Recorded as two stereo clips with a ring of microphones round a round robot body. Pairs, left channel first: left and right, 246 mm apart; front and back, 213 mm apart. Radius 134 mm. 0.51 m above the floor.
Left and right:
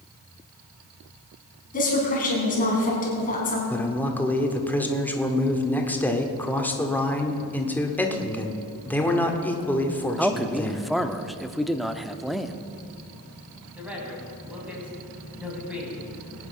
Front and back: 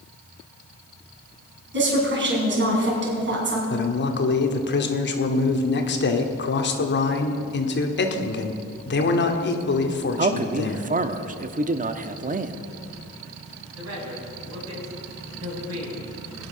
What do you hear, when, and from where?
1.7 s a woman speaking: 150° left, 4 m
3.7 s a man speaking: 10° left, 1.5 m
10.2 s a man speaking: straight behind, 0.8 m
13.8 s a man speaking: 175° right, 4 m